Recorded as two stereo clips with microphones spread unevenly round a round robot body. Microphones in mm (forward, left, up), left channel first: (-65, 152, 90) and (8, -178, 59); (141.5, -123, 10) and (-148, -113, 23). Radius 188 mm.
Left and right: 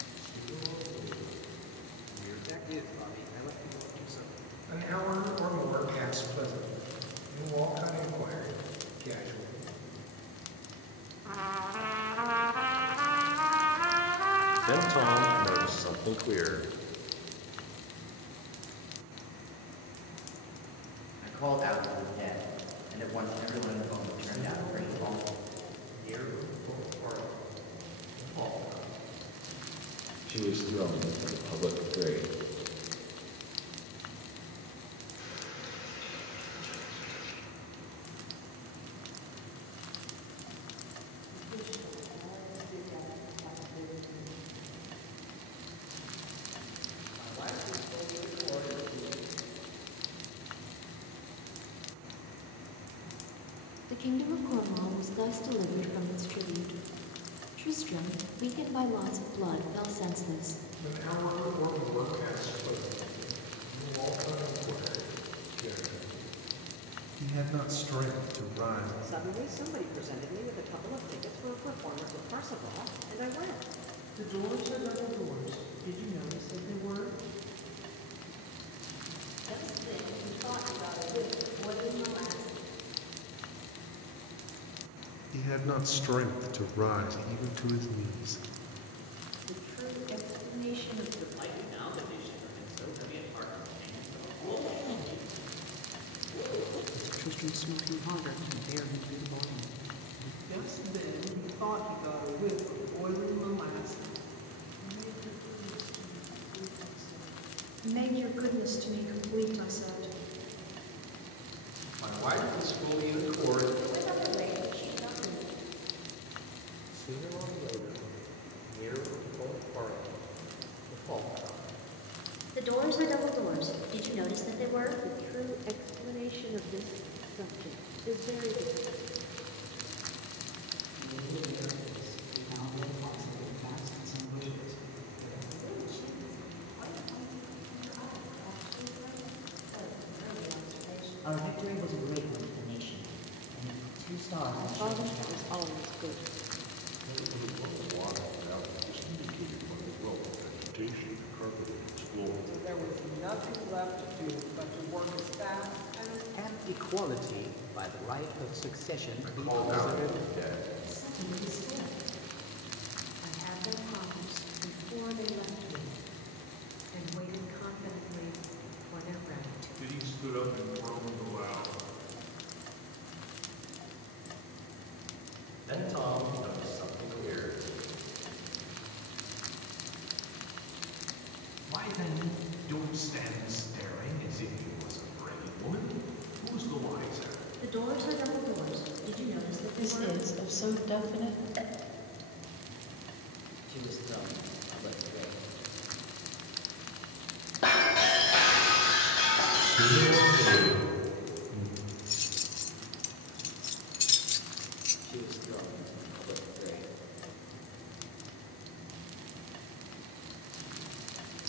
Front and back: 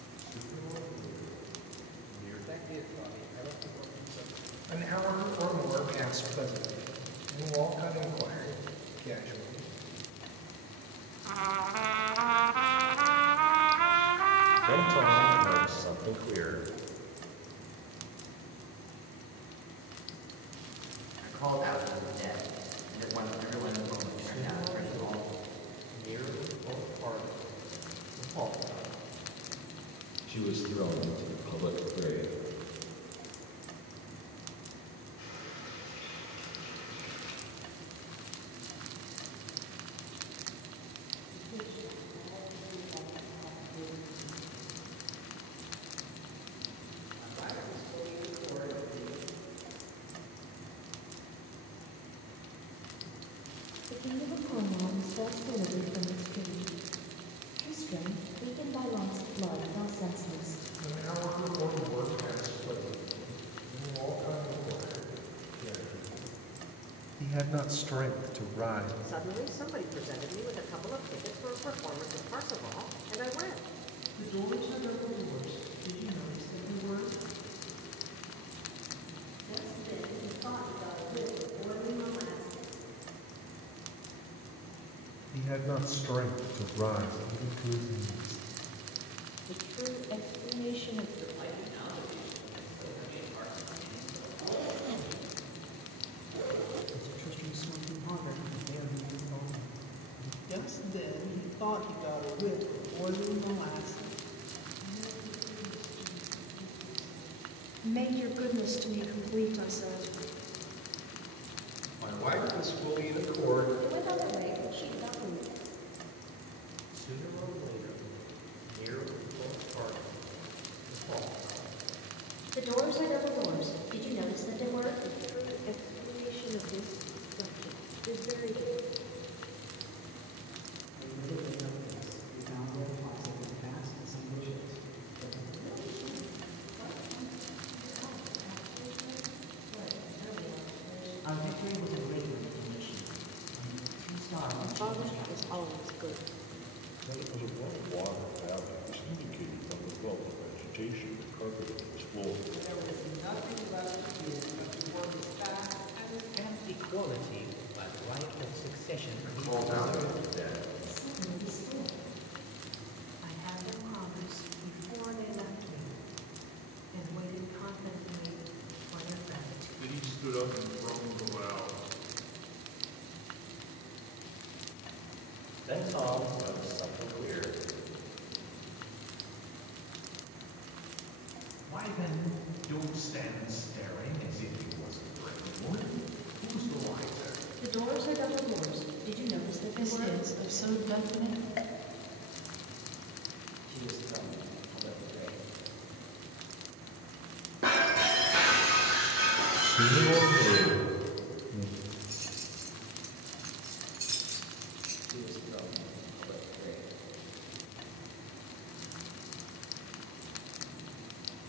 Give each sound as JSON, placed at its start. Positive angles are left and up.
{"t": 0.2, "sound": "a man speaking", "azimuth_deg": 90, "distance_m": 4.0}
{"t": 2.5, "sound": "a man speaking", "azimuth_deg": 120, "distance_m": 1.5}
{"t": 4.7, "sound": "a man speaking", "azimuth_deg": -130, "distance_m": 3.0}
{"t": 11.2, "sound": "a trumpet", "azimuth_deg": -165, "distance_m": 0.6}
{"t": 14.7, "sound": "a man speaking", "azimuth_deg": 145, "distance_m": 1.0}
{"t": 21.2, "sound": "a man speaking", "azimuth_deg": 170, "distance_m": 3.0}
{"t": 24.2, "sound": "a man speaking", "azimuth_deg": -110, "distance_m": 3.0}
{"t": 30.3, "sound": "a man speaking", "azimuth_deg": 5, "distance_m": 1.7}
{"t": 35.2, "sound": "a running tap", "azimuth_deg": 40, "distance_m": 5.0}
{"t": 41.3, "sound": "a woman speaking", "azimuth_deg": 80, "distance_m": 3.0}
{"t": 47.2, "sound": "a man speaking", "azimuth_deg": 180, "distance_m": 2.5}
{"t": 53.9, "sound": "a woman speaking", "azimuth_deg": 70, "distance_m": 1.1}
{"t": 60.8, "sound": "a man speaking", "azimuth_deg": 80, "distance_m": 2.0}
{"t": 67.2, "sound": "a man speaking", "azimuth_deg": -95, "distance_m": 2.0}
{"t": 69.0, "sound": "a man speaking", "azimuth_deg": -75, "distance_m": 1.0}
{"t": 74.2, "sound": "a woman speaking", "azimuth_deg": 15, "distance_m": 2.0}
{"t": 79.5, "sound": "a woman speaking", "azimuth_deg": 80, "distance_m": 3.5}
{"t": 85.3, "sound": "a man speaking", "azimuth_deg": 75, "distance_m": 1.0}
{"t": 89.5, "sound": "a woman speaking", "azimuth_deg": -65, "distance_m": 2.0}
{"t": 91.2, "sound": "a man speaking", "azimuth_deg": 145, "distance_m": 1.8}
{"t": 94.4, "sound": "a zipper", "azimuth_deg": 175, "distance_m": 0.5}
{"t": 96.9, "sound": "a woman speaking", "azimuth_deg": 55, "distance_m": 1.0}
{"t": 100.5, "sound": "a woman speaking", "azimuth_deg": -65, "distance_m": 1.9}
{"t": 104.8, "sound": "a woman speaking", "azimuth_deg": 45, "distance_m": 3.0}
{"t": 107.8, "sound": "a woman speaking", "azimuth_deg": -125, "distance_m": 2.0}
{"t": 112.0, "sound": "a man speaking", "azimuth_deg": -60, "distance_m": 2.5}
{"t": 113.8, "sound": "a woman speaking", "azimuth_deg": -110, "distance_m": 3.0}
{"t": 116.9, "sound": "a man speaking", "azimuth_deg": -175, "distance_m": 1.6}
{"t": 122.5, "sound": "a woman speaking", "azimuth_deg": 55, "distance_m": 1.8}
{"t": 125.0, "sound": "a woman speaking", "azimuth_deg": -5, "distance_m": 0.9}
{"t": 128.6, "sound": "a cowbell", "azimuth_deg": 45, "distance_m": 3.0}
{"t": 131.0, "sound": "a man speaking", "azimuth_deg": 90, "distance_m": 4.0}
{"t": 135.4, "sound": "a woman speaking", "azimuth_deg": 105, "distance_m": 4.0}
{"t": 141.2, "sound": "a man speaking", "azimuth_deg": 25, "distance_m": 1.9}
{"t": 144.6, "sound": "a woman speaking", "azimuth_deg": -115, "distance_m": 0.9}
{"t": 147.1, "sound": "a man speaking", "azimuth_deg": -55, "distance_m": 1.9}
{"t": 152.5, "sound": "a woman speaking", "azimuth_deg": 5, "distance_m": 3.0}
{"t": 156.3, "sound": "a man speaking", "azimuth_deg": 25, "distance_m": 1.2}
{"t": 159.2, "sound": "a man speaking", "azimuth_deg": 50, "distance_m": 3.0}
{"t": 160.8, "sound": "a woman speaking", "azimuth_deg": 30, "distance_m": 4.5}
{"t": 163.2, "sound": "a woman speaking", "azimuth_deg": 155, "distance_m": 1.7}
{"t": 169.8, "sound": "a man speaking", "azimuth_deg": -160, "distance_m": 3.5}
{"t": 175.7, "sound": "a man speaking", "azimuth_deg": -125, "distance_m": 5.5}
{"t": 181.7, "sound": "a man speaking", "azimuth_deg": 55, "distance_m": 3.0}
{"t": 187.6, "sound": "a woman speaking", "azimuth_deg": -125, "distance_m": 2.0}
{"t": 189.8, "sound": "a woman speaking", "azimuth_deg": 175, "distance_m": 1.8}
{"t": 191.6, "sound": "a pop", "azimuth_deg": -5, "distance_m": 1.2}
{"t": 193.7, "sound": "a man speaking", "azimuth_deg": 145, "distance_m": 2.0}
{"t": 197.6, "sound": "breaking glass", "azimuth_deg": 110, "distance_m": 3.0}
{"t": 199.6, "sound": "a man speaking", "azimuth_deg": -100, "distance_m": 2.5}
{"t": 201.8, "sound": "keys jangling", "azimuth_deg": 105, "distance_m": 0.6}
{"t": 205.1, "sound": "a man speaking", "azimuth_deg": 140, "distance_m": 1.6}